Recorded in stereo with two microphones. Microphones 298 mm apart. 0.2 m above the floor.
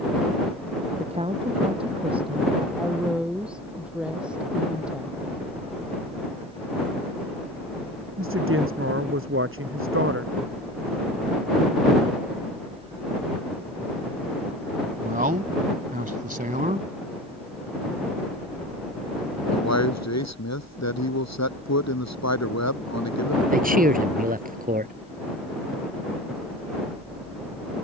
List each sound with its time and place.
1.0 s a woman speaking: 20° right (ahead or behind); by 2.7 s 15° right (ahead or behind)
2.8 s a woman speaking: 5° right (ahead or behind)
8.2 s a woman speaking: 45° right (ahead or behind)
15.0 s a man speaking: 30° right (ahead or behind)
19.5 s a man speaking: 65° left (ahead or behind)
23.5 s a man speaking: 30° right (ahead or behind)